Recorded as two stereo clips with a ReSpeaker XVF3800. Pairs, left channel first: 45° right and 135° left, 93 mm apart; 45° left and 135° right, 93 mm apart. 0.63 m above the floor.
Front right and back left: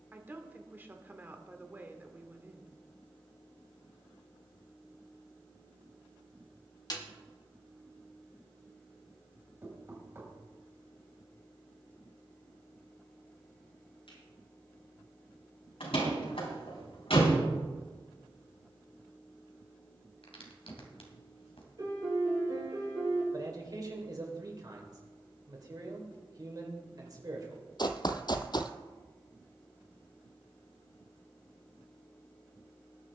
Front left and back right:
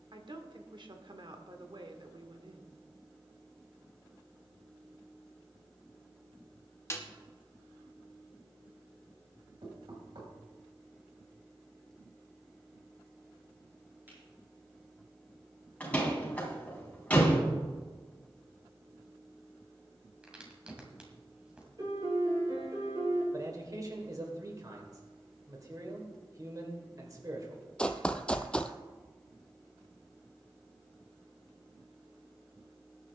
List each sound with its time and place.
0.1 s a woman speaking: 155° right, 1.5 m
6.9 s a snare drum: 10° right, 1.6 m
9.6 s knocking: 160° right, 3 m
14.1 s a finger snap: 65° right, 7 m
15.8 s a door slam: 30° right, 3.5 m
20.2 s a crack: 55° right, 2.5 m
21.8 s a piano: straight behind, 5.5 m
23.3 s a man speaking: straight behind, 3 m
27.8 s running footsteps: 30° right, 0.9 m